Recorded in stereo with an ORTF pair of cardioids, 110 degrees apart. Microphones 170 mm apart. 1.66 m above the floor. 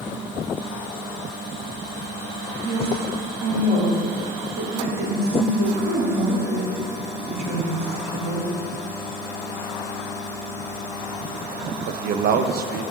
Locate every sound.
2.6 s a woman speaking: 65° right, 3 m
11.9 s a man speaking: 65° right, 0.7 m